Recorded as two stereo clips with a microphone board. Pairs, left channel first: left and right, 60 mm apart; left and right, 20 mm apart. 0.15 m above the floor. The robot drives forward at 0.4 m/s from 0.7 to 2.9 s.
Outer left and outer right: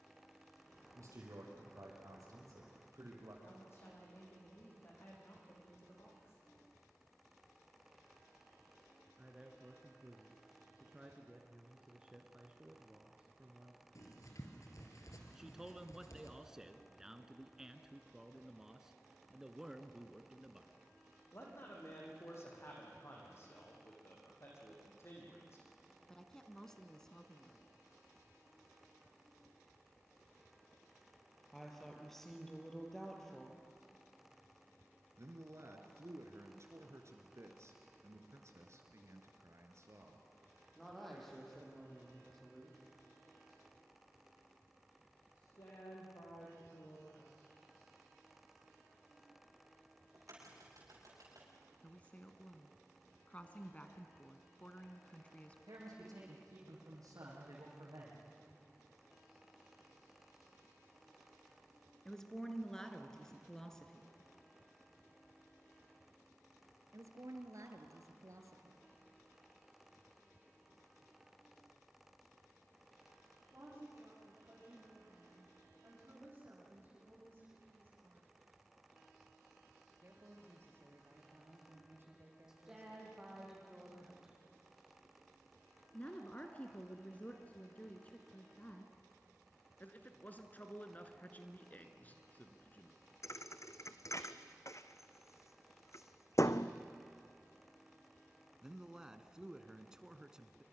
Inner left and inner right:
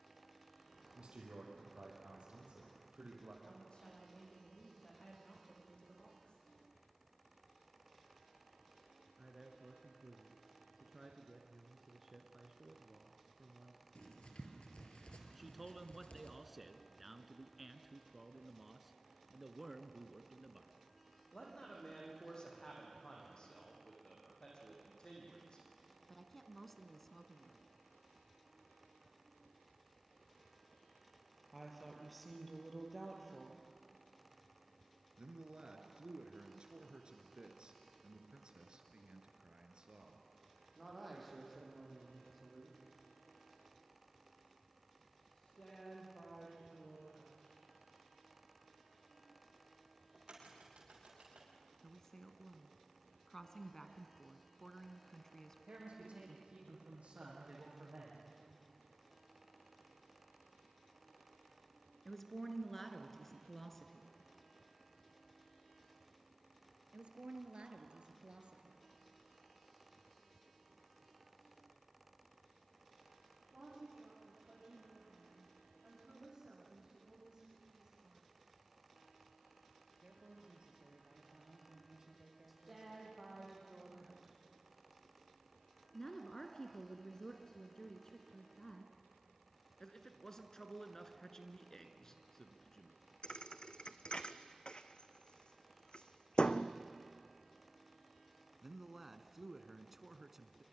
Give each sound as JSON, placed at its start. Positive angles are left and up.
{"t": 0.9, "sound": "a man speaking", "side_deg": -60, "distance_m": 5.0}
{"t": 3.4, "sound": "a woman speaking", "side_deg": 45, "distance_m": 7.5}
{"t": 9.2, "sound": "a man speaking", "side_deg": -20, "distance_m": 1.6}
{"t": 13.9, "sound": "writing", "side_deg": 65, "distance_m": 2.5}
{"t": 15.3, "sound": "a man speaking", "side_deg": -10, "distance_m": 1.4}
{"t": 21.3, "sound": "a man speaking", "side_deg": 45, "distance_m": 7.0}
{"t": 26.1, "sound": "a woman speaking", "side_deg": 10, "distance_m": 1.3}
{"t": 31.5, "sound": "a woman speaking", "side_deg": 5, "distance_m": 3.5}
{"t": 35.2, "sound": "a man speaking", "side_deg": -50, "distance_m": 2.5}
{"t": 40.8, "sound": "a man speaking", "side_deg": 5, "distance_m": 6.0}
{"t": 45.4, "sound": "a woman speaking", "side_deg": 75, "distance_m": 5.5}
{"t": 50.1, "sound": "a crack", "side_deg": -70, "distance_m": 8.0}
{"t": 51.8, "sound": "a woman speaking", "side_deg": 25, "distance_m": 1.3}
{"t": 55.7, "sound": "a man speaking", "side_deg": -80, "distance_m": 7.0}
{"t": 62.0, "sound": "a woman speaking", "side_deg": 10, "distance_m": 2.0}
{"t": 66.9, "sound": "a woman speaking", "side_deg": -60, "distance_m": 2.5}
{"t": 73.5, "sound": "a woman speaking", "side_deg": -35, "distance_m": 8.5}
{"t": 80.0, "sound": "a man speaking", "side_deg": -40, "distance_m": 4.0}
{"t": 82.5, "sound": "a woman speaking", "side_deg": -10, "distance_m": 7.0}
{"t": 85.9, "sound": "a woman speaking", "side_deg": 25, "distance_m": 1.4}
{"t": 89.8, "sound": "a man speaking", "side_deg": 30, "distance_m": 1.8}
{"t": 93.2, "sound": "a thud", "side_deg": 55, "distance_m": 0.9}
{"t": 98.6, "sound": "a man speaking", "side_deg": -15, "distance_m": 1.2}